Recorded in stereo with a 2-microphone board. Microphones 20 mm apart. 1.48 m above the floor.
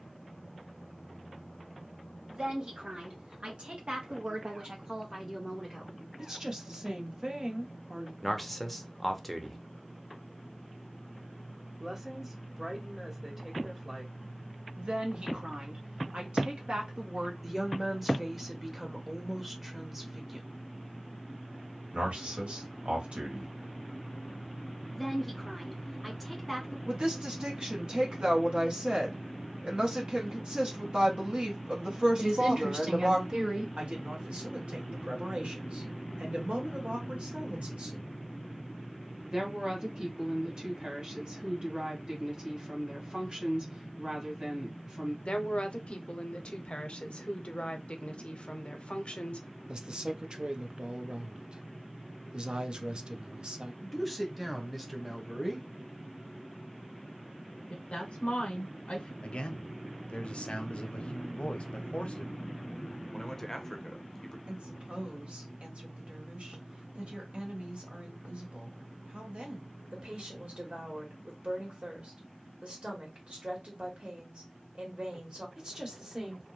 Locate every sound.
2.3 s a woman speaking: 60° right (ahead or behind), 1.5 m; by 5.9 s 10° right (ahead or behind), 1.0 m
6.2 s a woman speaking: 40° right (ahead or behind), 0.8 m
8.2 s a man speaking: 5° left (ahead or behind), 0.6 m
11.8 s a woman speaking: 40° right (ahead or behind), 1.0 m
14.8 s a woman speaking: 60° right (ahead or behind), 0.9 m
17.4 s a woman speaking: 15° right (ahead or behind), 0.9 m
21.9 s a man speaking: 80° right, 1.3 m
24.9 s a woman speaking: 5° right (ahead or behind), 1.0 m
26.9 s a woman speaking: 50° right (ahead or behind), 0.8 m
32.2 s a woman speaking: 60° right (ahead or behind), 1.2 m
33.8 s a man speaking: 85° right, 1.3 m
39.3 s a woman speaking: 45° right (ahead or behind), 1.5 m
45.2 s a woman speaking: 70° left (ahead or behind), 0.6 m
49.7 s a man speaking: 55° right (ahead or behind), 0.6 m
53.8 s a man speaking: centre (ahead or behind), 0.8 m
57.7 s a woman speaking: 90° left, 0.7 m
59.2 s a man speaking: 80° left, 0.6 m
63.1 s a man speaking: 20° left (ahead or behind), 0.6 m
64.5 s a woman speaking: 80° right, 1.3 m
69.9 s a woman speaking: 75° right (ahead or behind), 1.6 m
75.6 s a woman speaking: 40° right (ahead or behind), 1.1 m